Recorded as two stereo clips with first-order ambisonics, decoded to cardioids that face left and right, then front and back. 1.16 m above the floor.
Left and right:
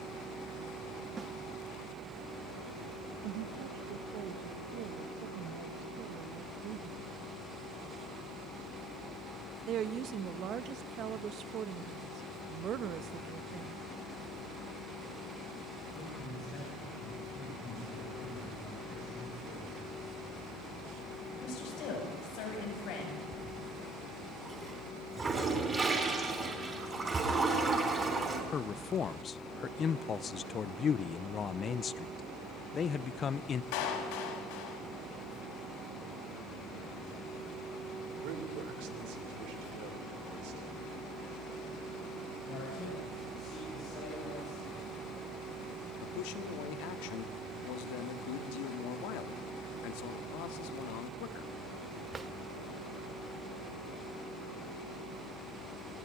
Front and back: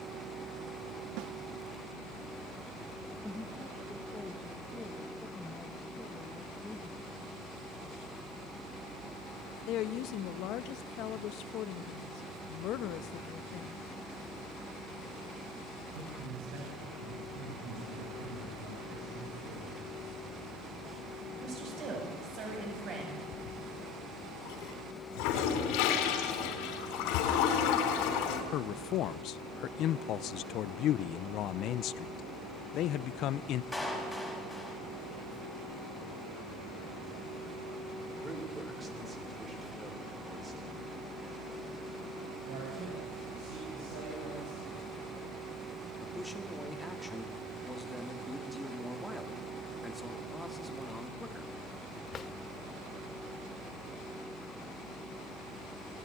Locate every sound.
1.2 s a snare drum: 160° right, 1.4 m
3.2 s a woman speaking: 75° right, 1.7 m
9.7 s a woman speaking: 35° right, 1.3 m
15.9 s a man speaking: 165° left, 9.5 m
21.4 s a woman speaking: 125° left, 8.5 m
23.3 s a toilet flushing: 15° right, 4 m
28.5 s a man speaking: 30° left, 0.5 m
33.7 s a clap: 90° left, 5 m
38.2 s a man speaking: 100° right, 3.5 m
42.4 s a man speaking: 155° left, 8 m
46.0 s a man speaking: 85° left, 2.0 m
52.1 s a drawer: 30° right, 0.9 m